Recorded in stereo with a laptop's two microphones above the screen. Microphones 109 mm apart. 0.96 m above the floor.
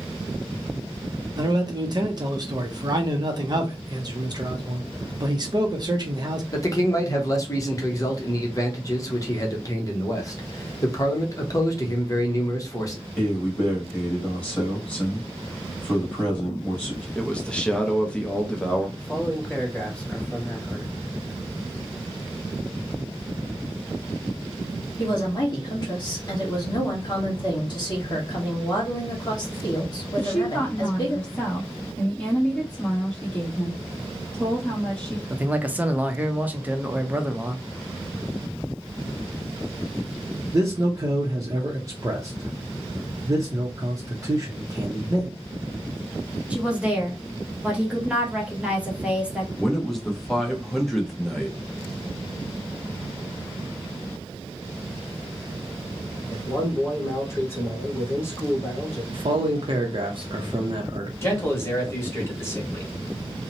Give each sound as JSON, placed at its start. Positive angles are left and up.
{"t": 1.4, "sound": "a man speaking", "side_deg": -40, "distance_m": 0.5}
{"t": 6.5, "sound": "a man speaking", "side_deg": 35, "distance_m": 0.7}
{"t": 13.2, "sound": "a man speaking", "side_deg": 15, "distance_m": 1.4}
{"t": 17.1, "sound": "a man speaking", "side_deg": 10, "distance_m": 0.5}
{"t": 19.0, "sound": "a man speaking", "side_deg": 10, "distance_m": 1.3}
{"t": 25.0, "sound": "a woman speaking", "side_deg": 45, "distance_m": 1.2}
{"t": 30.2, "sound": "a woman speaking", "side_deg": 15, "distance_m": 1.1}
{"t": 35.3, "sound": "a man speaking", "side_deg": -15, "distance_m": 0.6}
{"t": 40.5, "sound": "a man speaking", "side_deg": -30, "distance_m": 0.6}
{"t": 46.5, "sound": "a woman speaking", "side_deg": -10, "distance_m": 0.7}
{"t": 49.6, "sound": "a man speaking", "side_deg": 5, "distance_m": 0.9}
{"t": 56.3, "sound": "a man speaking", "side_deg": 25, "distance_m": 1.6}
{"t": 59.1, "sound": "a man speaking", "side_deg": -50, "distance_m": 0.6}
{"t": 61.2, "sound": "a man speaking", "side_deg": 25, "distance_m": 1.5}